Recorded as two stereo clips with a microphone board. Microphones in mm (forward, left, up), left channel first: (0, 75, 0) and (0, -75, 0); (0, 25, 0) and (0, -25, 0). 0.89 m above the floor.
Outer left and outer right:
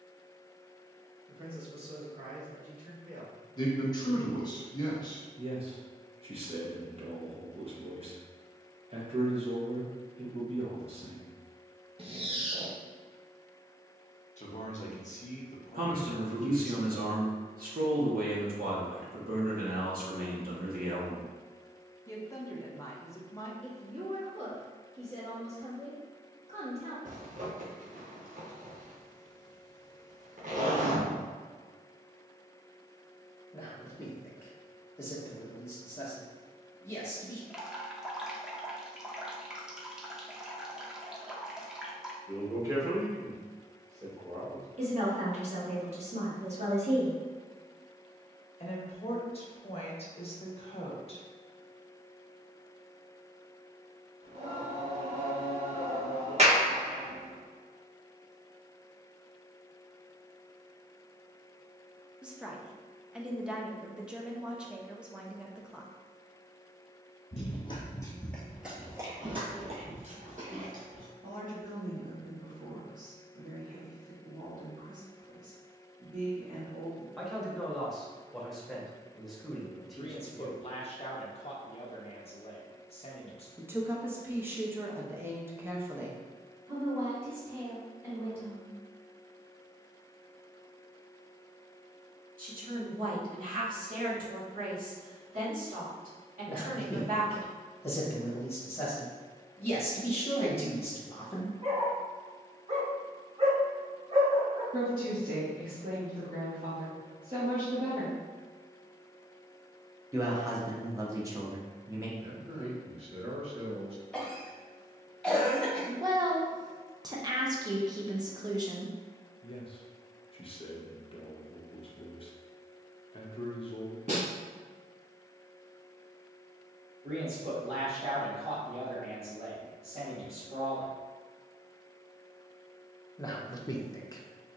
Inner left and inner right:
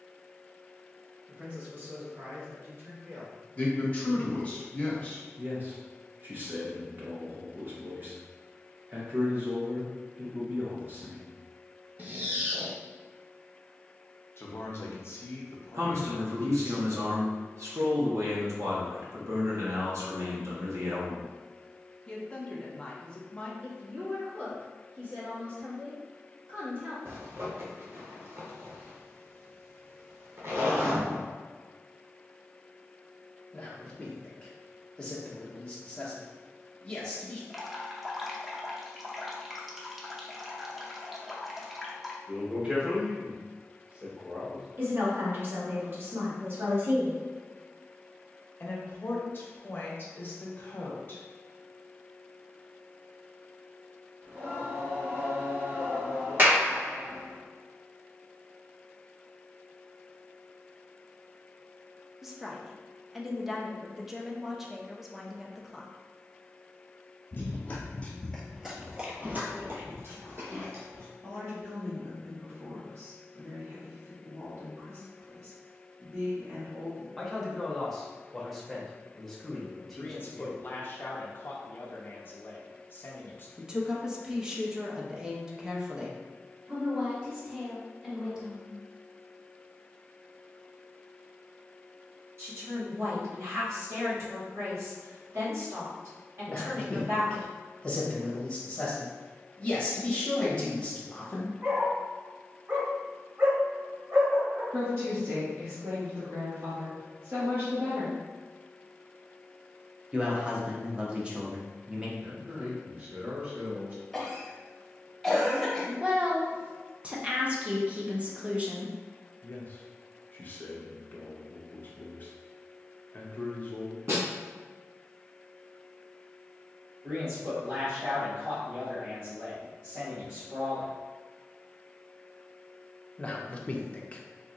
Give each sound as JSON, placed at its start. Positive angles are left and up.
{"t": 1.3, "sound": "a man speaking", "side_deg": -25, "distance_m": 1.1}
{"t": 3.5, "sound": "a man speaking", "side_deg": 25, "distance_m": 1.0}
{"t": 5.4, "sound": "a man speaking", "side_deg": -40, "distance_m": 1.1}
{"t": 12.0, "sound": "a squeak", "side_deg": -35, "distance_m": 0.6}
{"t": 14.4, "sound": "a man speaking", "side_deg": 50, "distance_m": 0.7}
{"t": 15.7, "sound": "a man speaking", "side_deg": -70, "distance_m": 1.1}
{"t": 22.1, "sound": "a woman speaking", "side_deg": 20, "distance_m": 0.7}
{"t": 23.6, "sound": "a woman speaking", "side_deg": -45, "distance_m": 1.6}
{"t": 27.1, "sound": "a zipper", "side_deg": -55, "distance_m": 0.8}
{"t": 33.5, "sound": "a man speaking", "side_deg": 15, "distance_m": 1.0}
{"t": 37.5, "sound": "dripping", "side_deg": -5, "distance_m": 0.6}
{"t": 42.3, "sound": "a man speaking", "side_deg": -20, "distance_m": 1.1}
{"t": 44.8, "sound": "a woman speaking", "side_deg": -45, "distance_m": 1.0}
{"t": 48.6, "sound": "a woman speaking", "side_deg": 40, "distance_m": 0.9}
{"t": 54.2, "sound": "singing", "side_deg": -50, "distance_m": 1.4}
{"t": 56.4, "sound": "a clap", "side_deg": -45, "distance_m": 1.1}
{"t": 62.2, "sound": "a woman speaking", "side_deg": -5, "distance_m": 0.6}
{"t": 67.3, "sound": "running footsteps", "side_deg": 40, "distance_m": 1.2}
{"t": 71.2, "sound": "a woman speaking", "side_deg": -55, "distance_m": 1.6}
{"t": 77.2, "sound": "a man speaking", "side_deg": 0, "distance_m": 1.0}
{"t": 80.0, "sound": "a man speaking", "side_deg": 40, "distance_m": 0.6}
{"t": 83.6, "sound": "a woman speaking", "side_deg": -15, "distance_m": 0.6}
{"t": 86.7, "sound": "a woman speaking", "side_deg": -15, "distance_m": 1.6}
{"t": 92.4, "sound": "a woman speaking", "side_deg": -60, "distance_m": 2.0}
{"t": 96.5, "sound": "a man speaking", "side_deg": 15, "distance_m": 1.0}
{"t": 101.6, "sound": "a dog barking", "side_deg": -45, "distance_m": 0.9}
{"t": 104.7, "sound": "a woman speaking", "side_deg": -55, "distance_m": 1.4}
{"t": 110.1, "sound": "a man speaking", "side_deg": -20, "distance_m": 0.8}
{"t": 112.2, "sound": "a man speaking", "side_deg": -35, "distance_m": 1.4}
{"t": 114.1, "sound": "a cough", "side_deg": 5, "distance_m": 1.0}
{"t": 115.9, "sound": "a woman speaking", "side_deg": -25, "distance_m": 0.6}
{"t": 119.4, "sound": "a man speaking", "side_deg": 35, "distance_m": 0.6}
{"t": 124.1, "sound": "a snare drum", "side_deg": -55, "distance_m": 1.3}
{"t": 127.0, "sound": "a man speaking", "side_deg": -40, "distance_m": 1.3}
{"t": 133.2, "sound": "a man speaking", "side_deg": 25, "distance_m": 0.6}